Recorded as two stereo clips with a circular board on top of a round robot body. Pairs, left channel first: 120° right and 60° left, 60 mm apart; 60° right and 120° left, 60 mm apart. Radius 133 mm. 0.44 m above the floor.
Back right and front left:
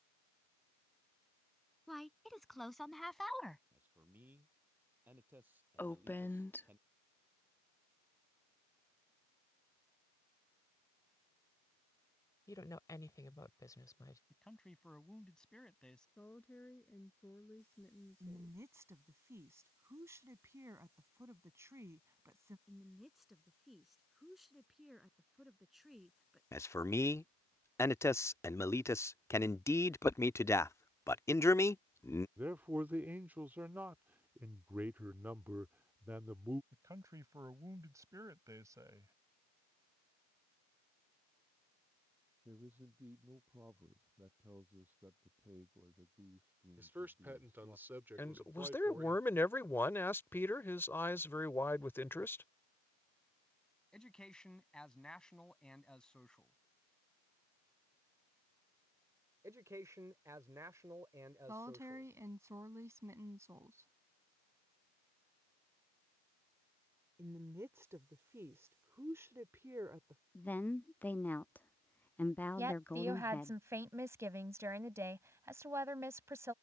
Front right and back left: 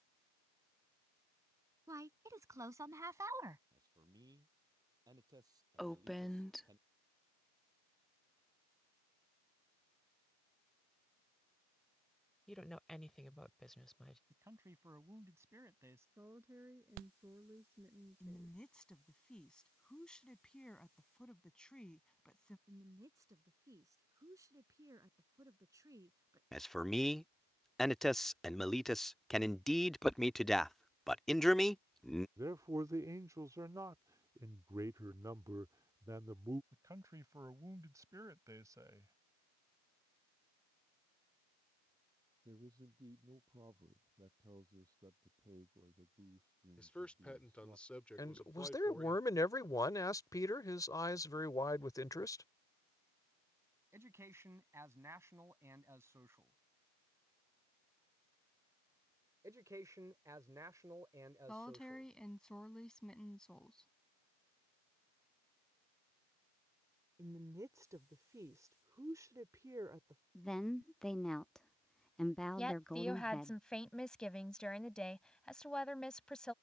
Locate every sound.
1.9 s a woman speaking: 150° left; by 3.6 s 155° left
3.7 s a man speaking: 120° left
5.8 s a woman speaking: 150° right
12.5 s a woman speaking: 145° right
14.3 s a man speaking: 160° left
16.2 s a woman speaking: 175° left
18.2 s a woman speaking: 15° left
22.7 s a woman speaking: 145° left
26.5 s a man speaking: 145° right
32.4 s a man speaking: 115° left
36.7 s a man speaking: 90° left
42.5 s a man speaking: 120° left
46.8 s a man speaking: 5° left
48.2 s a man speaking: 70° right
53.9 s a man speaking: 160° left
59.4 s a man speaking: 95° left
61.5 s a woman speaking: 15° left
67.2 s a woman speaking: 100° left
70.3 s a woman speaking: 135° right
72.6 s a woman speaking: 15° left